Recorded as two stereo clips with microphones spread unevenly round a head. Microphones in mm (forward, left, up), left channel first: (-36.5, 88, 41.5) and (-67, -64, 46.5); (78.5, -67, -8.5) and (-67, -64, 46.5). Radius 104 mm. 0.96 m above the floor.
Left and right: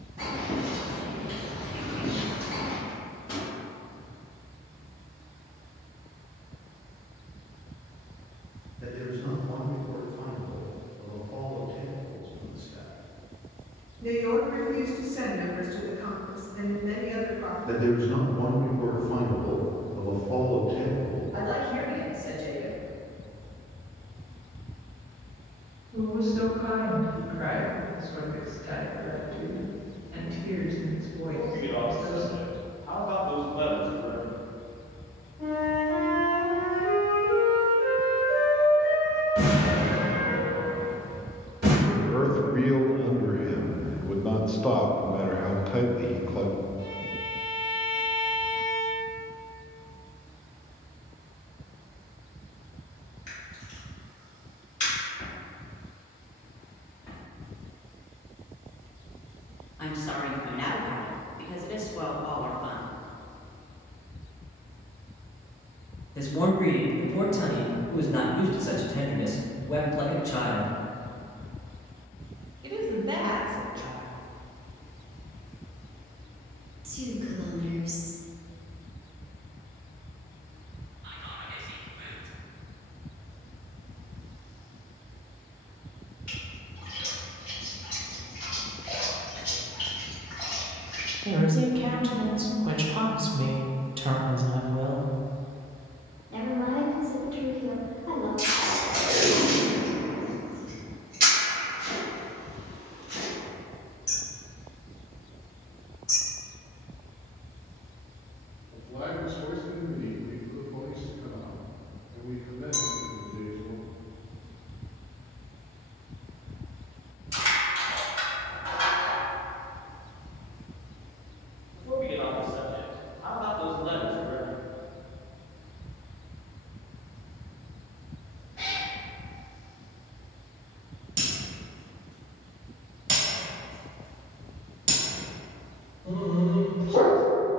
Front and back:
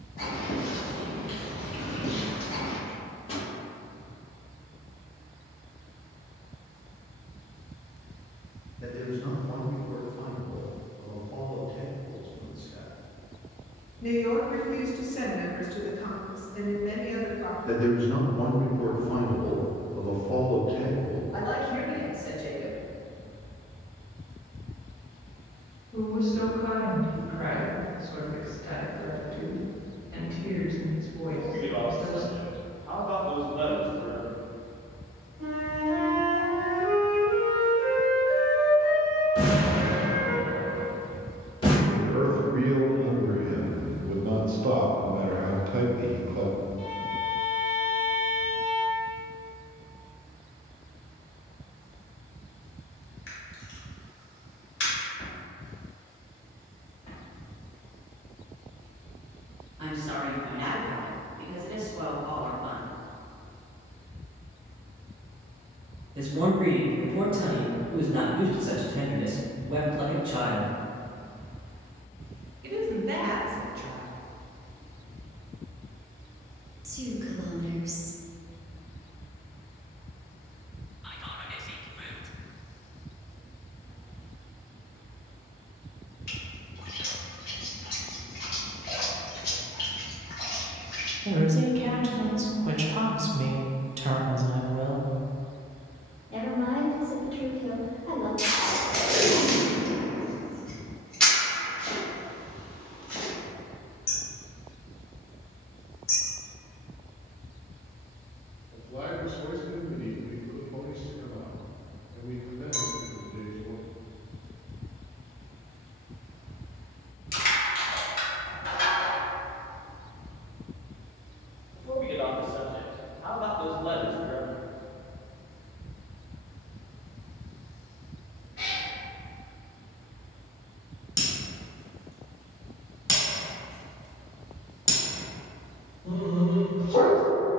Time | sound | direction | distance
0.2 | footsteps | 30° right | 1.9 m
2.9 | a microwave | 25° left | 1.0 m
8.8 | a man speaking | 20° right | 0.9 m
14.0 | a woman speaking | 25° right | 0.9 m
17.6 | a man speaking | 40° right | 1.3 m
21.3 | a woman speaking | 50° right | 1.5 m
25.9 | a woman speaking | 60° right | 1.4 m
31.2 | a man speaking | 45° left | 0.8 m
35.4 | a flute | 40° right | 1.8 m
39.4 | an explosion | 60° right | 1.5 m
41.9 | a man speaking | 160° left | 0.5 m
46.8 | a violin | 30° right | 0.9 m
53.3 | a camera shutter | 25° left | 1.0 m
55.2 | a drawer | 40° left | 0.6 m
59.8 | a woman speaking | 130° left | 0.7 m
66.2 | a man speaking | 120° left | 0.9 m
72.6 | a woman speaking | 160° right | 0.6 m
76.8 | a woman speaking | 95° right | 0.6 m
81.0 | whispering | 85° right | 0.6 m
86.3 | a splash | 5° right | 1.4 m
91.2 | a woman speaking | 135° right | 0.5 m
96.3 | a woman speaking | 35° right | 2.0 m
98.4 | tape being pulled | 75° right | 1.3 m
101.8 | chopping | 75° right | 1.4 m
104.1 | hammering | 5° left | 0.8 m
108.7 | a man speaking | 40° right | 1.6 m
112.7 | a clink | 5° left | 1.7 m
117.3 | crushing | 25° right | 1.3 m
121.8 | a man speaking | 30° left | 1.1 m
128.6 | a cat meowing | straight ahead | 1.4 m
131.2 | breaking glass | 80° right | 1.1 m
136.1 | a dog barking | 40° right | 1.5 m